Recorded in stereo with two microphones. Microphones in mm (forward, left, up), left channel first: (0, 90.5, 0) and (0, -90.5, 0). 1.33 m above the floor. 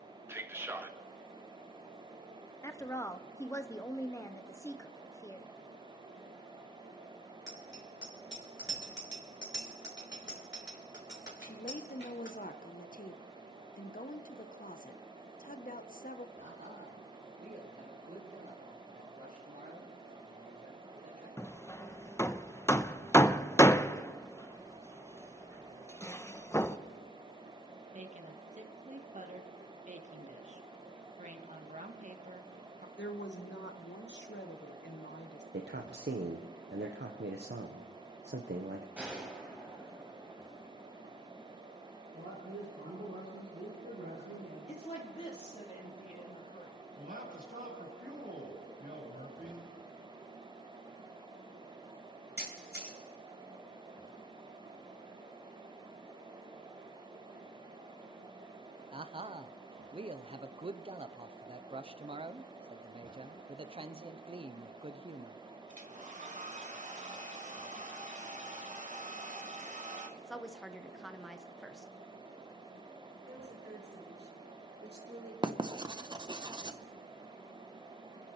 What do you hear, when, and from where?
0.3 s a man speaking: 15° right (ahead or behind), 1.1 m
2.6 s a woman speaking: 15° left (ahead or behind), 0.8 m
7.5 s a bicycle bell: 85° left, 3.5 m
11.4 s a woman speaking: 50° left (ahead or behind), 0.7 m
16.4 s a man speaking: 50° right (ahead or behind), 4 m
21.4 s hammering: 15° left (ahead or behind), 0.6 m
27.9 s a woman speaking: 40° right (ahead or behind), 1.1 m
33.0 s a woman speaking: 80° left, 1.2 m
35.5 s a man speaking: 70° right (ahead or behind), 0.9 m
39.0 s a gunshot: 5° right (ahead or behind), 2.5 m
42.1 s a man speaking: 75° right (ahead or behind), 6.5 m
44.7 s a woman speaking: 40° left (ahead or behind), 3.5 m
47.0 s a man speaking: 55° right (ahead or behind), 5 m
52.4 s a camera shutter: 60° left (ahead or behind), 5 m
58.9 s a man speaking: 30° right (ahead or behind), 0.5 m
65.7 s a hair dryer: 45° right (ahead or behind), 1.6 m
70.2 s a woman speaking: centre (ahead or behind), 0.8 m
73.3 s a woman speaking: 60° right (ahead or behind), 3.5 m
75.4 s writing: 25° right (ahead or behind), 0.6 m